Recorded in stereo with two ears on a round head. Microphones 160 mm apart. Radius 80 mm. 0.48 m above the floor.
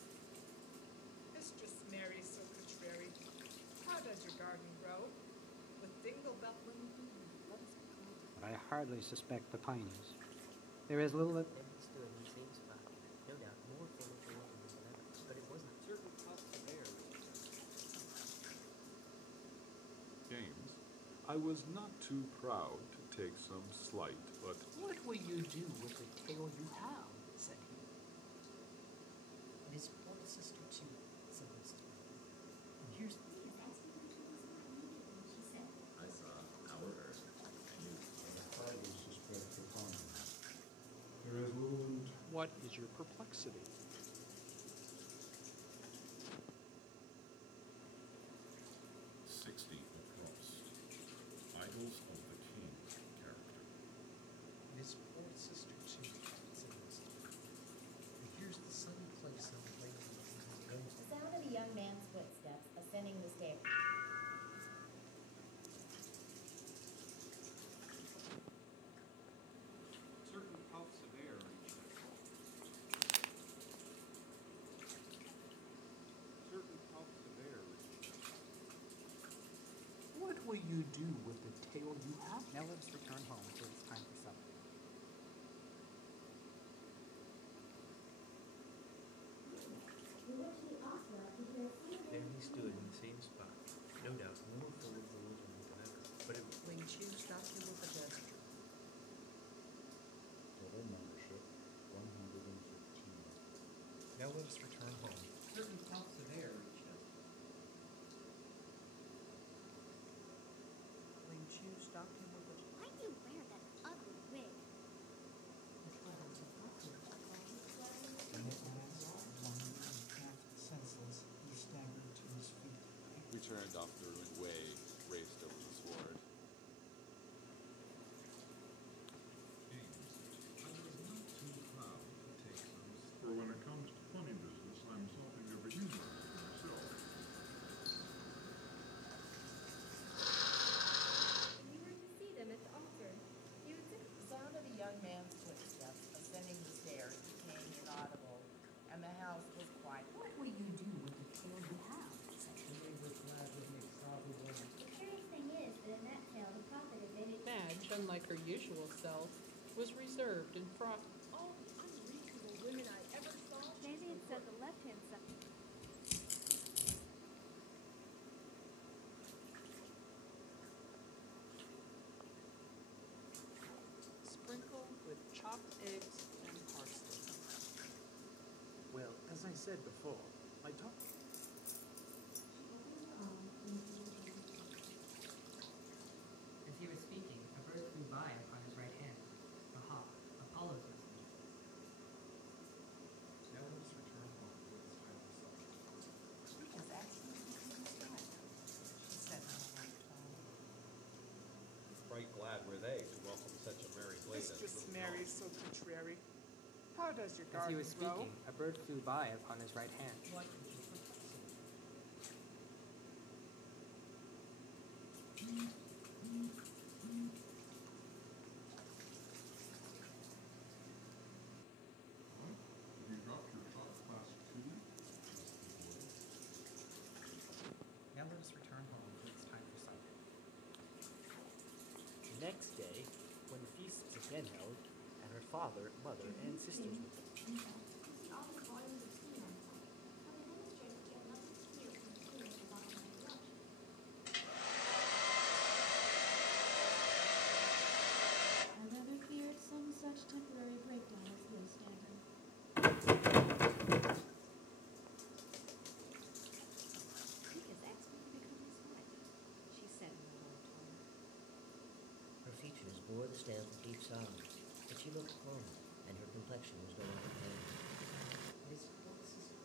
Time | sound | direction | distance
1.3 | a woman speaking | 60° left (ahead or behind) | 1.8 m
6.6 | a woman speaking | 20° left (ahead or behind) | 1.2 m
8.4 | a man speaking | 5° right (ahead or behind) | 0.7 m
11.5 | a man speaking | 20° right (ahead or behind) | 1.6 m
15.8 | a man speaking | 40° left (ahead or behind) | 0.9 m
20.3 | a man speaking | 15° right (ahead or behind) | 1.1 m
24.8 | a woman speaking | 5° right (ahead or behind) | 1.5 m
29.7 | a man speaking | 50° right (ahead or behind) | 2.5 m
33.3 | a woman speaking | 85° left | 8.5 m
34.7 | a woman speaking | 25° right (ahead or behind) | 4.5 m
36.0 | a man speaking | 15° left (ahead or behind) | 6.5 m
38.1 | a man speaking | 80° left | 9.5 m
42.3 | a man speaking | 5° right (ahead or behind) | 0.7 m
49.3 | a man speaking | 70° right (ahead or behind) | 3 m
54.7 | a man speaking | 65° left (ahead or behind) | 2.5 m
61.0 | a woman speaking | 40° right (ahead or behind) | 2 m
63.6 | a bell | 45° left (ahead or behind) | 0.6 m
70.2 | a man speaking | centre (ahead or behind) | 5 m
72.9 | a pop | 40° right (ahead or behind) | 0.7 m
76.4 | a man speaking | 10° right (ahead or behind) | 1.1 m
80.1 | a woman speaking | 20° right (ahead or behind) | 1.6 m
82.5 | a man speaking | 15° left (ahead or behind) | 0.7 m
89.5 | a woman speaking | 40° left (ahead or behind) | 8 m
92.1 | a man speaking | 55° left (ahead or behind) | 2 m
96.6 | a woman speaking | 60° right (ahead or behind) | 2 m
100.6 | a man speaking | 45° left (ahead or behind) | 1.6 m
104.2 | a man speaking | 45° right (ahead or behind) | 1.8 m
105.5 | a man speaking | 50° right (ahead or behind) | 3.5 m
111.2 | a woman speaking | 15° left (ahead or behind) | 1.9 m
112.7 | a woman speaking | centre (ahead or behind) | 1.0 m
115.8 | a man speaking | 35° left (ahead or behind) | 4.5 m
118.3 | a man speaking | 40° left (ahead or behind) | 3 m
123.3 | a man speaking | 25° left (ahead or behind) | 0.7 m
129.7 | a man speaking | centre (ahead or behind) | 8.5 m
133.2 | a man speaking | 80° right | 5 m
136.0 | a camera shutter | 90° left | 6 m
141.6 | a woman speaking | 5° right (ahead or behind) | 7 m
144.2 | a woman speaking | centre (ahead or behind) | 3.5 m
150.1 | a woman speaking | 15° right (ahead or behind) | 4 m
152.7 | a woman speaking | 65° left (ahead or behind) | 2.5 m
154.8 | a woman speaking | 45° right (ahead or behind) | 2.5 m
157.4 | a woman speaking | 35° right (ahead or behind) | 1.5 m
161.1 | a woman speaking | 45° right (ahead or behind) | 1.8 m
163.8 | a woman speaking | 10° right (ahead or behind) | 0.7 m
165.3 | tearing paper | 35° left (ahead or behind) | 3 m
174.2 | a woman speaking | centre (ahead or behind) | 1.4 m
178.9 | a man speaking | 20° right (ahead or behind) | 1.1 m
181.0 | keys jangling | 15° left (ahead or behind) | 3 m
182.5 | a woman speaking | 60° left (ahead or behind) | 4.5 m
186.7 | a man speaking | 70° right (ahead or behind) | 3.5 m
193.5 | a man speaking | 55° left (ahead or behind) | 8.5 m
196.6 | a woman speaking | 10° left (ahead or behind) | 3.5 m
202.1 | a man speaking | 10° right (ahead or behind) | 2 m
204.3 | a woman speaking | 15° right (ahead or behind) | 1.0 m
207.5 | a man speaking | 20° right (ahead or behind) | 1.0 m
210.3 | a man speaking | 15° right (ahead or behind) | 2.5 m
215.4 | a phone buzzing | 45° left (ahead or behind) | 0.7 m
222.3 | a man speaking | 75° right (ahead or behind) | 3 m
228.1 | a man speaking | 70° left (ahead or behind) | 3 m
232.3 | a man speaking | 10° right (ahead or behind) | 1.2 m
236.2 | a woman speaking | 85° left | 8 m
238.0 | a woman speaking | 5° left (ahead or behind) | 6 m
244.2 | a hair dryer | 60° left (ahead or behind) | 3 m
248.8 | a woman speaking | 25° right (ahead or behind) | 3 m
252.8 | a rattle | 15° left (ahead or behind) | 0.9 m
257.5 | a woman speaking | 45° right (ahead or behind) | 1.1 m
262.4 | a man speaking | 45° right (ahead or behind) | 1.4 m
267.0 | boiling | 75° right (ahead or behind) | 0.7 m
268.6 | a man speaking | 45° left (ahead or behind) | 9 m